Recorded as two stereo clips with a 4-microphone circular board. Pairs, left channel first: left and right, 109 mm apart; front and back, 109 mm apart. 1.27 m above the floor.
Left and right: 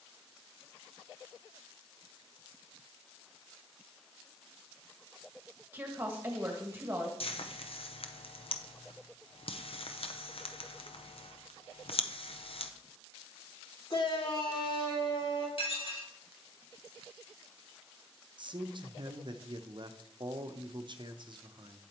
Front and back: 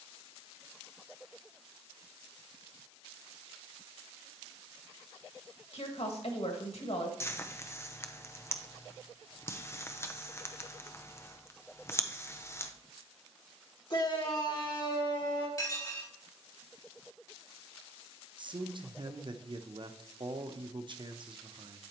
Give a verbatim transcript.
Cure costs and working two dollars. It seemed to him that he had left all evil chances behind.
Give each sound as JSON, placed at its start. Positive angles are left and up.
{"t": 5.7, "sound": "a woman speaking", "azimuth_deg": -20, "distance_m": 1.8}
{"t": 7.2, "sound": "frying", "azimuth_deg": 65, "distance_m": 0.7}
{"t": 13.9, "sound": "a shout", "azimuth_deg": 50, "distance_m": 2.5}
{"t": 15.6, "sound": "dishes clattering", "azimuth_deg": 60, "distance_m": 1.5}
{"t": 18.4, "sound": "a man speaking", "azimuth_deg": -135, "distance_m": 0.8}